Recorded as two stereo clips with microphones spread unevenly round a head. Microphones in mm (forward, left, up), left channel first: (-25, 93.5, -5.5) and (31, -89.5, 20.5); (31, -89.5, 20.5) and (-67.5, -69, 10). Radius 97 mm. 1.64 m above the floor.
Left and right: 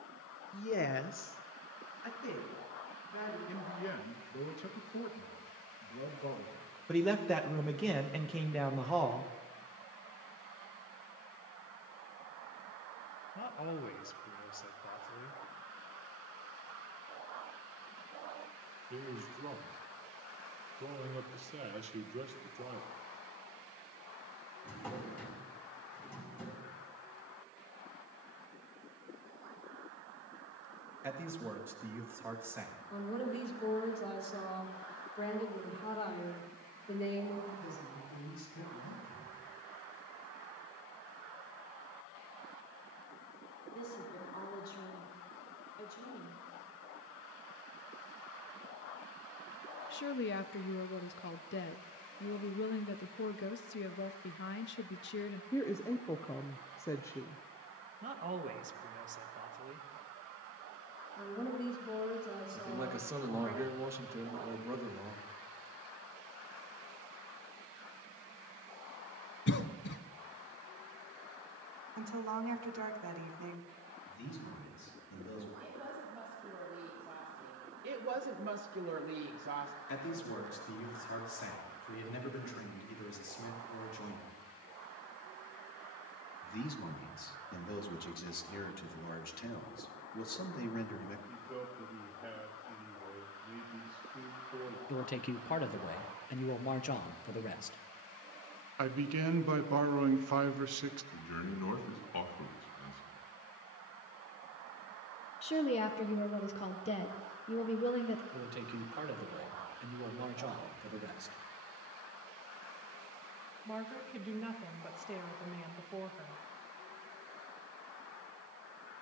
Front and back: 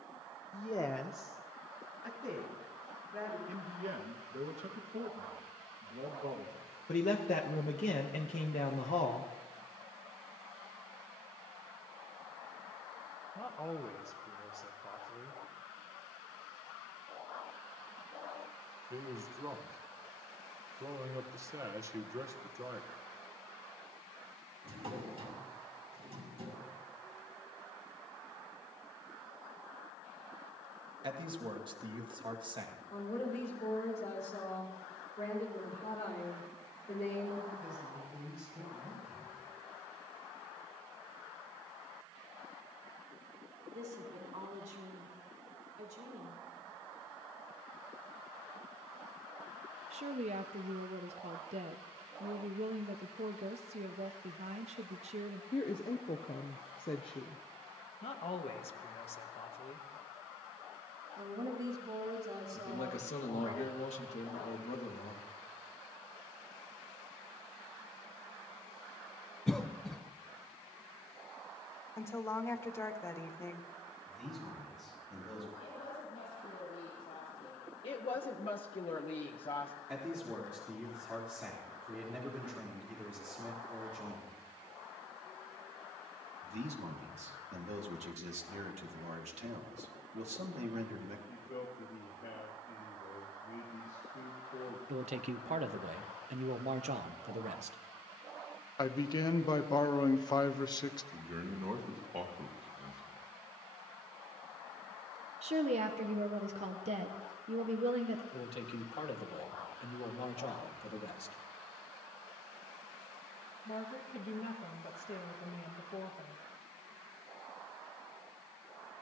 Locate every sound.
0.5 s a woman speaking: 40° left, 0.7 m; by 3.4 s 110° left, 4 m
3.5 s a man speaking: 145° left, 1.9 m
6.9 s a man speaking: 20° left, 1.1 m
13.3 s a man speaking: 60° left, 1.1 m
18.9 s a man speaking: 130° right, 1.4 m
24.6 s a drawer: 170° right, 4.5 m
31.0 s a man speaking: 155° right, 1.9 m
32.9 s a woman speaking: 45° left, 4 m
37.5 s a man speaking: 95° left, 9.5 m
43.7 s a woman speaking: 155° left, 4.5 m
49.9 s a woman speaking: 140° left, 0.5 m
55.5 s a woman speaking: 30° left, 0.7 m
58.0 s a man speaking: 25° right, 1.8 m
61.2 s a woman speaking: 170° right, 3 m
62.5 s a man speaking: 5° left, 2 m
69.5 s a cough: 75° left, 0.9 m
72.0 s a woman speaking: 75° right, 2 m
74.1 s a man speaking: 80° left, 8 m
75.6 s a woman speaking: 10° left, 9 m
77.8 s a woman speaking: 40° right, 1.5 m
79.9 s a man speaking: 85° left, 4 m
86.4 s a man speaking: 150° left, 2 m
91.3 s a man speaking: 15° left, 2 m
94.9 s a man speaking: 160° left, 0.9 m
98.8 s a man speaking: 60° right, 1.1 m
101.1 s a man speaking: 105° left, 1.8 m
105.4 s a woman speaking: 170° left, 1.0 m
108.3 s a man speaking: 35° right, 2 m
113.7 s a woman speaking: 15° left, 1.9 m